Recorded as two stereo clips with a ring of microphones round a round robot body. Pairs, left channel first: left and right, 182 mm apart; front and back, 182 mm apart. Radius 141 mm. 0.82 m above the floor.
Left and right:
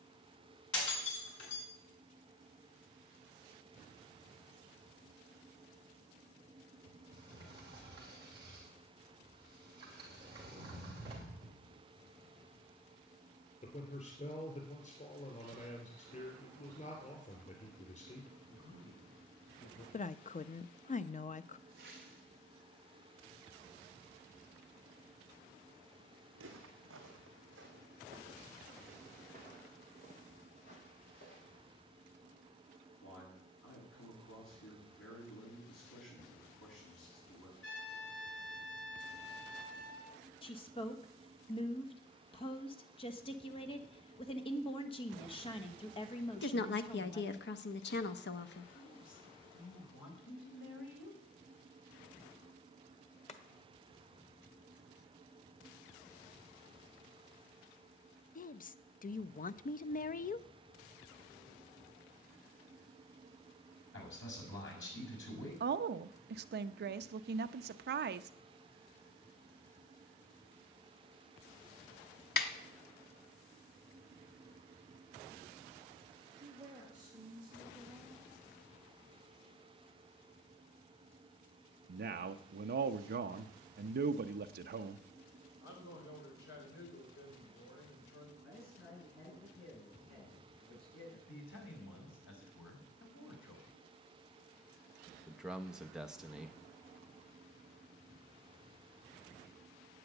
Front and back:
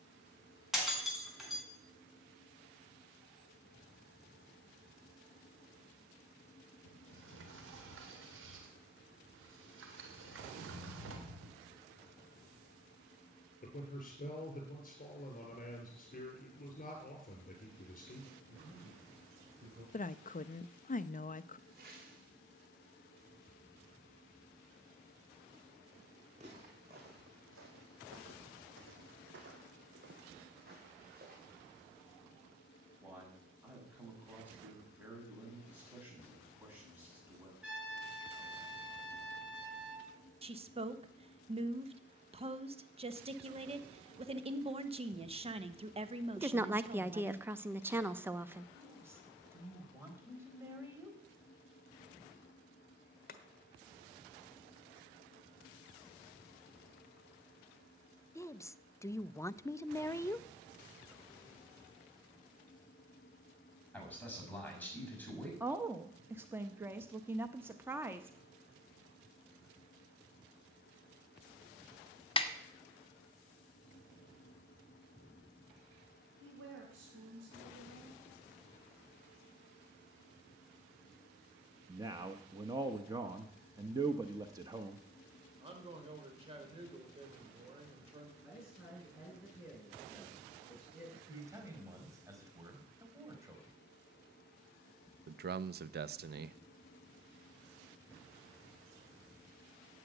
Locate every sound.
0.7 s breaking glass: 90° left, 6 m
6.8 s a sliding door: 165° right, 2 m
13.6 s a man speaking: 40° left, 3 m
18.5 s a man speaking: 120° left, 4 m
19.9 s a woman speaking: 45° left, 0.7 m
21.7 s a whoosh: 135° right, 3 m
26.3 s footsteps: 110° right, 3.5 m; by 31.6 s 140° left, 5 m
33.0 s a man speaking: 100° left, 8 m
37.6 s a trumpet: 95° left, 7 m
40.4 s a woman speaking: 135° left, 1.2 m
46.4 s a woman speaking: 100° left, 0.9 m
48.7 s a woman speaking: 105° left, 4 m
53.3 s chopping: 35° left, 1.3 m
58.4 s a woman speaking: 70° left, 0.6 m
63.9 s a man speaking: 80° left, 7 m
65.6 s a woman speaking: 100° right, 0.6 m
72.4 s a snare drum: 60° left, 1.3 m
76.4 s a woman speaking: 175° right, 4 m
81.9 s a man speaking: 110° right, 0.6 m
85.6 s a man speaking: 120° left, 4 m
88.4 s a man speaking: 105° left, 8 m
91.3 s a man speaking: 105° left, 4.5 m
95.3 s a man speaking: 175° right, 0.6 m